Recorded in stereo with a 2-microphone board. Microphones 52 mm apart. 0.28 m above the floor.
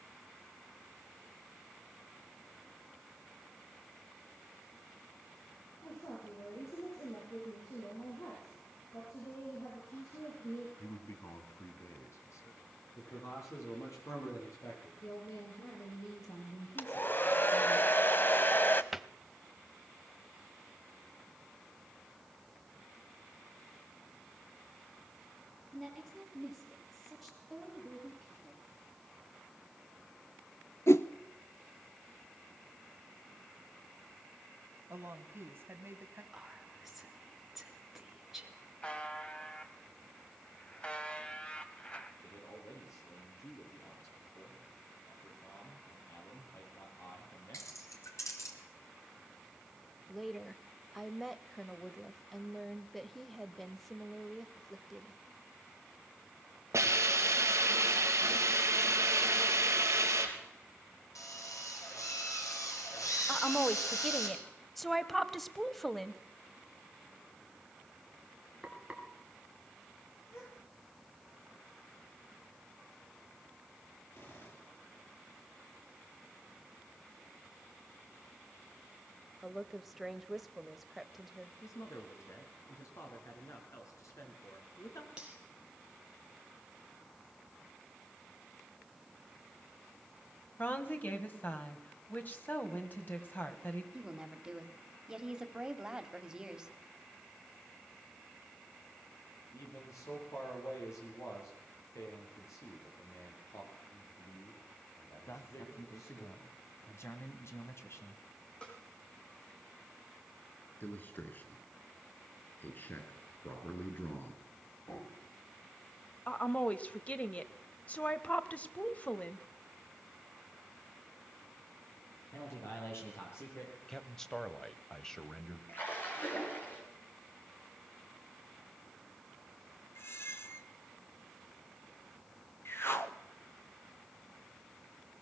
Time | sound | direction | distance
5.8 | a woman speaking | 80° left | 7.5 m
10.8 | a man speaking | 65° left (ahead or behind) | 2.5 m
12.9 | a man speaking | 75° left (ahead or behind) | 7.5 m
15.0 | a woman speaking | 80° left | 6.5 m
16.8 | a hair dryer | 40° left (ahead or behind) | 0.9 m
18.9 | a cupboard door | 5° right (ahead or behind) | 0.8 m
25.7 | a woman speaking | centre (ahead or behind) | 7 m
30.9 | a whoosh | 60° left (ahead or behind) | 0.8 m
34.9 | a woman speaking | 50° right (ahead or behind) | 2 m
36.3 | whispering | 5° right (ahead or behind) | 4 m
38.8 | a buzzer | 20° left (ahead or behind) | 1.6 m
42.2 | a man speaking | 80° left | 6.5 m
47.5 | keys jangling | 75° left (ahead or behind) | 3 m
50.1 | a woman speaking | centre (ahead or behind) | 0.9 m
56.7 | a hiss | 60° right (ahead or behind) | 3.5 m
61.1 | a drill | 85° left | 4.5 m
63.3 | a woman speaking | centre (ahead or behind) | 1.1 m
68.6 | frying | 15° right (ahead or behind) | 4.5 m
70.3 | a gasp | 60° left (ahead or behind) | 6.5 m
74.1 | a gunshot | 60° left (ahead or behind) | 7 m
79.4 | a woman speaking | 5° right (ahead or behind) | 1.0 m
81.6 | a woman speaking | 70° left (ahead or behind) | 4.5 m
85.2 | cutlery clinking | 15° right (ahead or behind) | 4 m
90.6 | a woman speaking | 35° left (ahead or behind) | 2 m
93.9 | a woman speaking | 15° right (ahead or behind) | 1.9 m
99.5 | a man speaking | 70° left (ahead or behind) | 7 m
105.3 | a man speaking | 55° left (ahead or behind) | 2.5 m
108.6 | a snare drum | 20° left (ahead or behind) | 6 m
110.8 | a man speaking | 40° left (ahead or behind) | 5.5 m
114.9 | breathing | 70° left (ahead or behind) | 8.5 m
116.3 | a woman speaking | 25° left (ahead or behind) | 1.0 m
122.3 | a man speaking | 55° left (ahead or behind) | 8.5 m
123.9 | a man speaking | 10° left (ahead or behind) | 1.2 m
125.7 | a splash | 40° left (ahead or behind) | 5.5 m
129.9 | a squeak | 50° left (ahead or behind) | 0.8 m
132.7 | a whoosh | 50° left (ahead or behind) | 1.2 m